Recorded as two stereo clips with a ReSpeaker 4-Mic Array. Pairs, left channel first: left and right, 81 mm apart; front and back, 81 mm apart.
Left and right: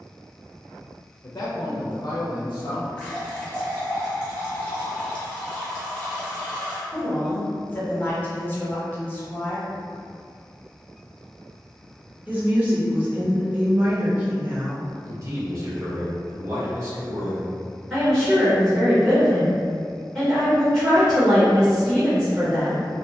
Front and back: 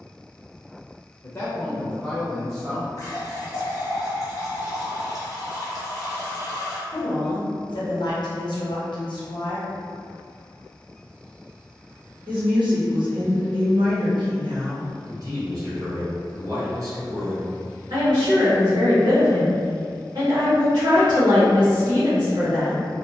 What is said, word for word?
At that moment, the violin stopped. "Go on," said the knight to his reluctant squire. His music was in a minor key now. "Indeed, Mister Turing, and why did Mister Worthing—" "I am sure it was very good of him, and I will try to like Miss Stevens for that.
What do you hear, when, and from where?
1.2 s a man speaking: 50° left, 0.6 m; by 2.9 s 125° left, 0.9 m
3.0 s a running tap: 20° left, 0.8 m
6.9 s a woman speaking: 25° left, 0.8 m
12.3 s a woman speaking: 160° right, 1.0 m
15.0 s a man speaking: 140° right, 1.7 m
17.9 s a woman speaking: 160° right, 1.1 m